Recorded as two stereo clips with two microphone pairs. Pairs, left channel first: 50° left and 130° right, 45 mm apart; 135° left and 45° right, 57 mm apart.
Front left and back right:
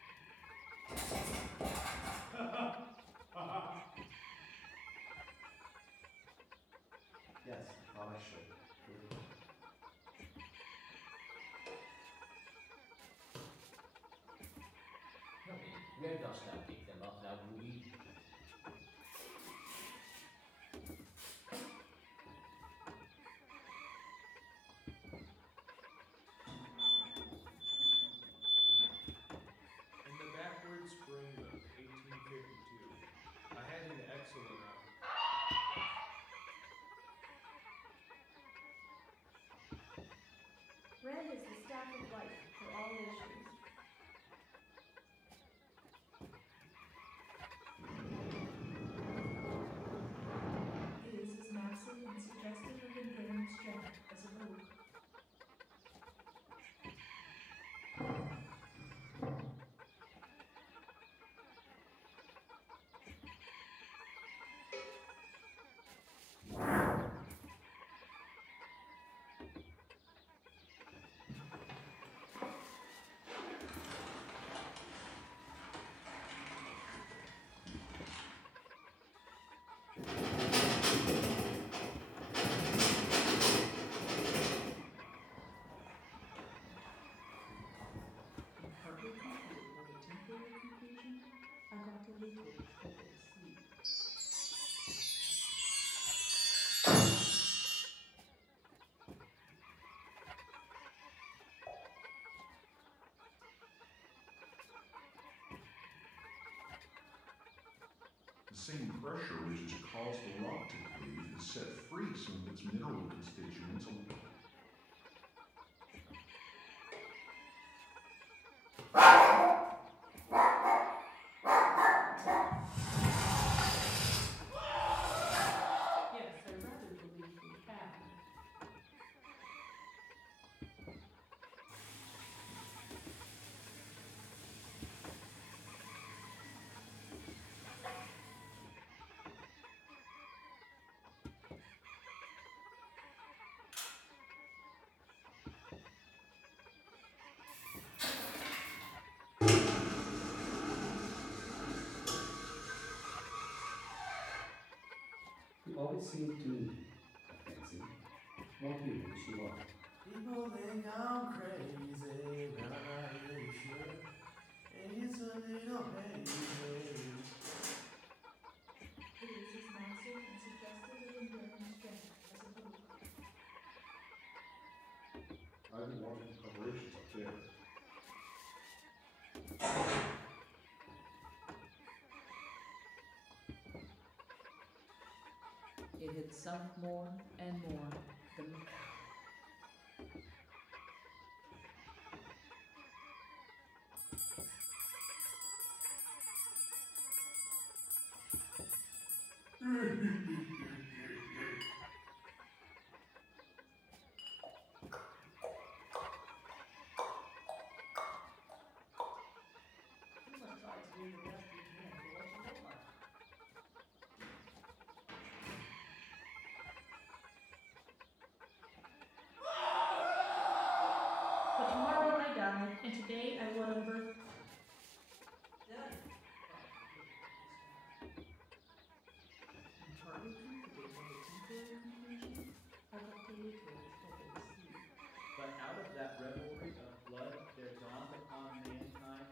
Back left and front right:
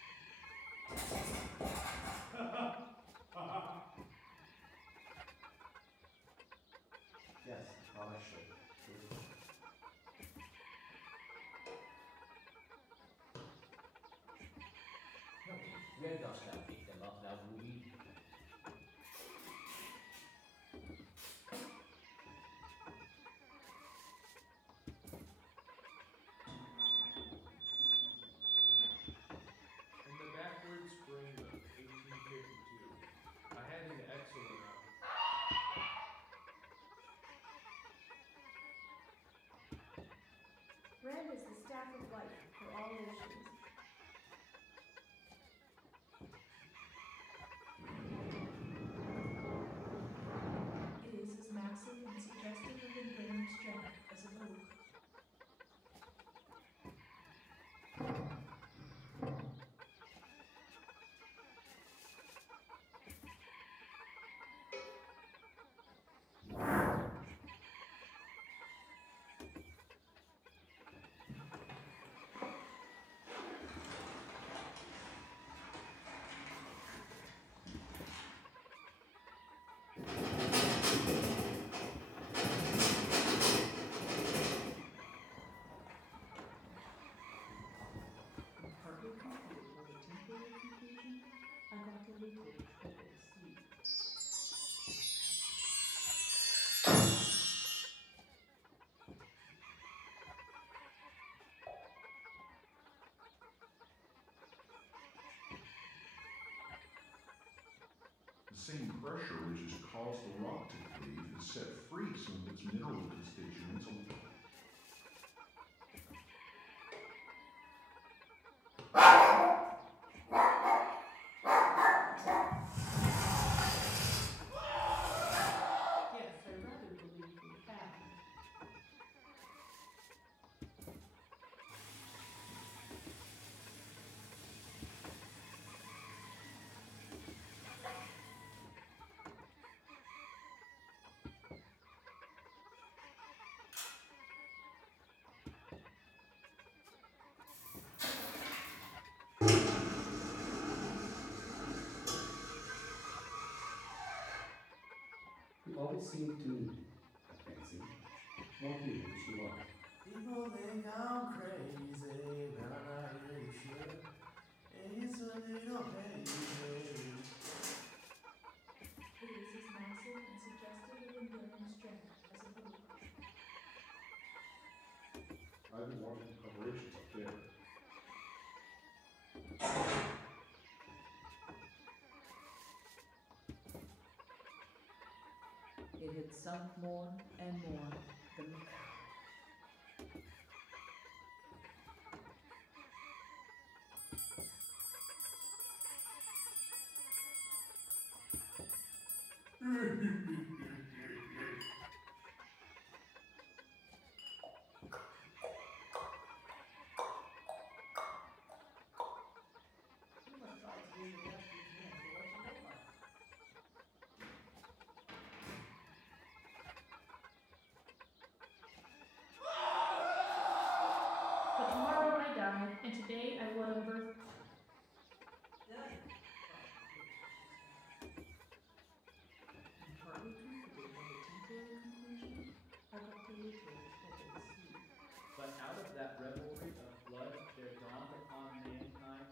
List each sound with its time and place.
0.9 s writing: 135° left, 1.7 m
2.3 s laughter: 90° right, 1.2 m
7.4 s a man speaking: 50° right, 1.2 m
9.1 s a rattle: 155° left, 0.7 m
15.4 s a man speaking: straight behind, 1.0 m
19.0 s tape being pulled: 70° left, 1.6 m
21.5 s a snare drum: 165° right, 0.9 m
26.5 s a fire alarm: 155° left, 1.6 m
30.1 s a man speaking: 140° left, 0.6 m
35.0 s a scream: 125° left, 1.6 m
41.0 s a woman speaking: 105° left, 0.6 m
47.8 s snoring: 20° right, 0.8 m
51.0 s a woman speaking: 30° left, 1.0 m
57.9 s a crack: 25° left, 0.7 m
64.7 s a cowbell: 80° left, 0.5 m
66.4 s a whoosh: 70° left, 2 m
71.3 s a zipper: 80° right, 0.5 m
73.6 s crumpling: 135° left, 1.0 m
80.0 s breathing: 15° right, 1.0 m
84.9 s footsteps: 140° right, 0.9 m; by 89.6 s 20° left, 2 m
88.6 s a woman speaking: 10° right, 0.7 m
93.8 s a chime: 75° right, 0.5 m
96.8 s a door slam: 30° left, 1.8 m
101.7 s dishes clattering: 10° left, 0.8 m
108.5 s a man speaking: 115° left, 0.7 m
114.1 s a rattle: 105° right, 0.6 m
118.9 s a dog barking: 115° right, 1.1 m
122.5 s a sliding door: 25° right, 1.1 m
124.5 s a scream: 75° right, 0.8 m
126.1 s a woman speaking: 115° left, 0.7 m
131.7 s boiling: 55° left, 2 m
137.6 s a sneeze: straight ahead, 0.6 m
143.7 s a camera shutter: 125° left, 1.2 m
147.5 s an explosion: 125° left, 1.2 m
149.4 s a drill: 35° right, 0.7 m
155.7 s a man speaking: 80° left, 1.4 m
160.1 s singing: straight behind, 0.7 m
166.2 s a cupboard door: 125° right, 1.5 m
169.2 s a woman speaking: 110° right, 1.0 m
175.7 s a man speaking: 85° right, 0.8 m
179.6 s tearing paper: 75° left, 1.0 m
186.0 s a woman speaking: 60° right, 0.6 m
188.7 s whispering: straight behind, 2 m
194.0 s a bell: 165° right, 0.9 m
199.6 s laughter: 70° left, 2 m
201.6 s a clink: 120° left, 0.6 m
204.4 s ticking: 15° right, 0.7 m
210.3 s a man speaking: 70° right, 0.8 m
214.2 s a cupboard door: 20° left, 1.1 m
219.4 s a scream: 20° left, 2 m
221.6 s a woman speaking: 85° right, 0.8 m
224.2 s a microwave: 60° left, 2 m
225.7 s a woman speaking: 125° left, 1.7 m
229.8 s a woman speaking: 115° right, 0.7 m
235.4 s a man speaking: 110° left, 0.7 m